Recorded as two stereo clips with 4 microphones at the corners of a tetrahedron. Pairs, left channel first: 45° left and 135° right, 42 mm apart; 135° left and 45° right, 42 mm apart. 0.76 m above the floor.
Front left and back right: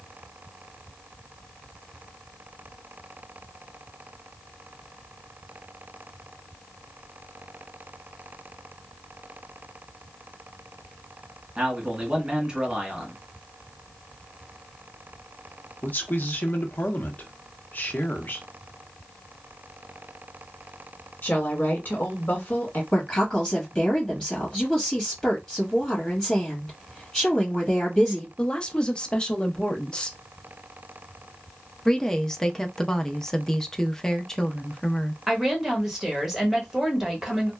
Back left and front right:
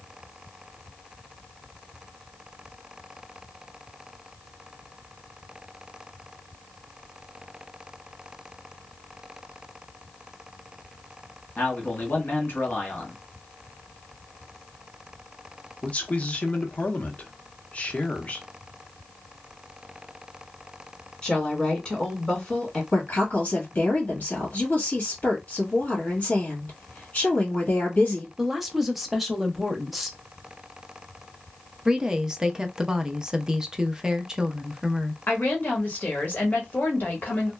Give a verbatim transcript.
Now we've only one man to rely on. What squeezes him into Parliament? Shares. Shall I write to Old Buffle? Where cockles have buried themselves, you will see spurts of water and sand, showing where they are busy. The last was of special importance. Three days they kept the bodies of these two fair children from earth. I ran down the stairs and met Thorndyke coming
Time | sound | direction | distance
11.6 | a man speaking | 155° left | 1.5 m
15.8 | a man speaking | 80° left | 0.8 m
21.2 | a woman speaking | 70° left | 1.5 m
22.9 | a woman speaking | 115° left | 1.4 m
28.4 | a woman speaking | 35° left | 0.6 m
31.9 | a woman speaking | 10° right | 0.5 m
35.3 | a woman speaking | 140° left | 1.4 m